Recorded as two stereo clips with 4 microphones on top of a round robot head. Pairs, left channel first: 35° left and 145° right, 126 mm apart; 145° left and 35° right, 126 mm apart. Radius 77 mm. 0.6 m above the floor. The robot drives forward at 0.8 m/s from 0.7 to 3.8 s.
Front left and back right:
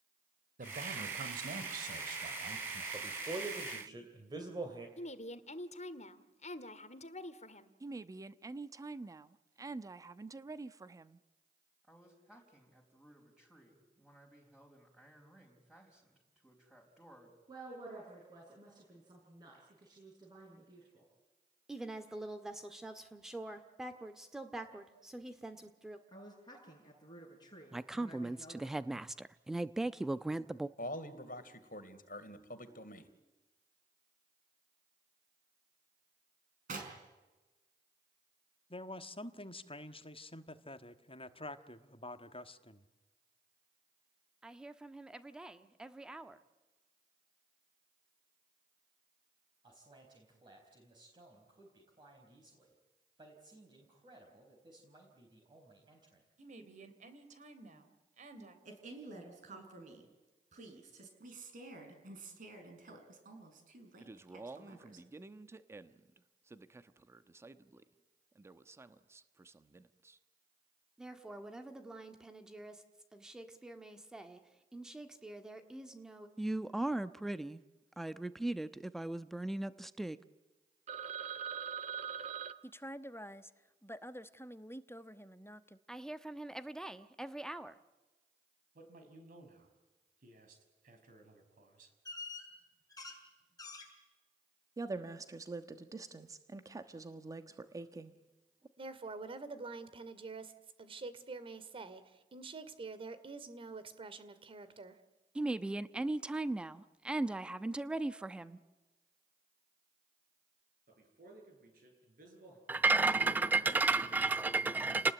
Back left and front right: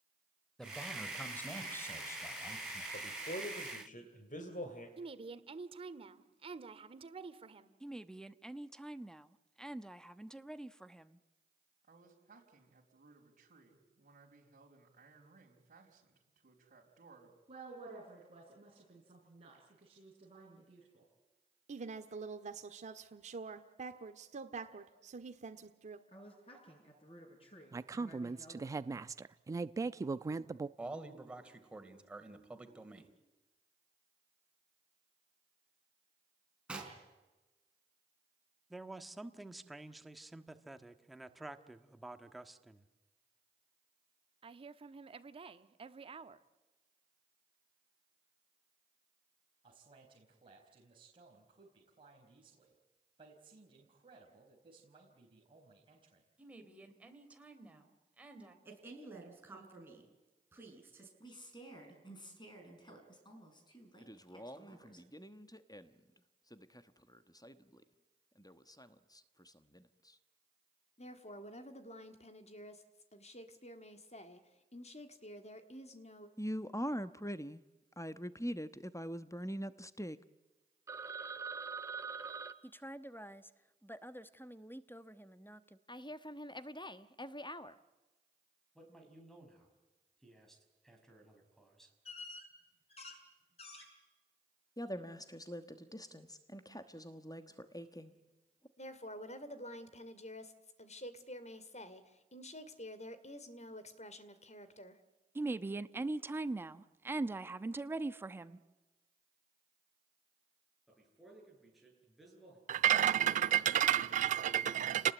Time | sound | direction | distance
0.6 | a man speaking | 130° right | 2.5 m
2.9 | a man speaking | 155° left | 2 m
5.0 | a woman speaking | 10° left | 1.6 m
7.8 | a woman speaking | 140° right | 1.0 m
11.8 | a man speaking | 60° right | 4.5 m
17.5 | a woman speaking | 80° right | 6 m
21.7 | a woman speaking | 55° right | 1.4 m
26.1 | a man speaking | 95° left | 6.5 m
27.7 | a woman speaking | 60° right | 0.6 m
30.8 | a man speaking | 45° left | 2.5 m
36.7 | knocking | 120° right | 5 m
38.7 | a man speaking | 55° left | 1.4 m
44.4 | a woman speaking | 60° right | 1.3 m
49.6 | a man speaking | 85° right | 4.5 m
56.4 | a woman speaking | 115° right | 3.5 m
58.6 | a woman speaking | 110° right | 7 m
61.2 | a woman speaking | 160° right | 6 m
64.0 | a man speaking | 165° left | 1.1 m
71.0 | a woman speaking | 135° left | 1.7 m
76.4 | a woman speaking | 120° left | 0.8 m
80.9 | a phone ringing | 105° right | 1.0 m
82.6 | a woman speaking | 90° left | 1.1 m
85.9 | a woman speaking | 120° left | 1.2 m
88.8 | a man speaking | 130° right | 5.5 m
92.0 | a squeak | 100° left | 6 m
94.8 | a woman speaking | 175° left | 1.3 m
98.8 | a woman speaking | 170° left | 2 m
105.3 | a woman speaking | 75° right | 0.9 m
110.9 | a man speaking | 125° right | 9.5 m
112.7 | a rattle | 65° right | 0.6 m